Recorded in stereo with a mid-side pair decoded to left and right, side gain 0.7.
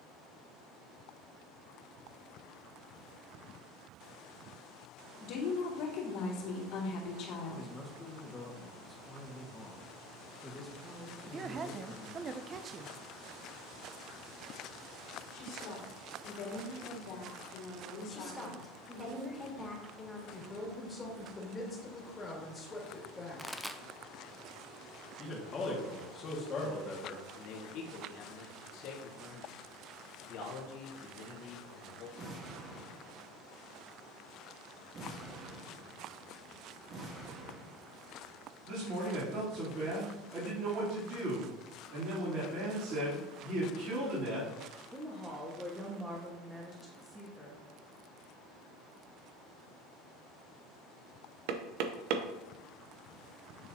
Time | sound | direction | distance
5.2 | a woman speaking | 60° left | 3 m
7.5 | a man speaking | 10° left | 1.6 m
11.3 | a man speaking | 30° right | 0.6 m
15.3 | a woman speaking | 60° left | 3 m
18.1 | a woman speaking | 5° left | 2 m
20.3 | a woman speaking | 20° left | 2 m
23.4 | a pop | 5° right | 0.5 m
25.2 | a man speaking | 35° left | 1.8 m
27.3 | a man speaking | 60° left | 1.8 m
32.2 | an explosion | 35° right | 1.5 m
38.7 | a man speaking | 50° right | 3.5 m
44.9 | a woman speaking | 5° right | 1.6 m
51.5 | knocking | 65° right | 0.7 m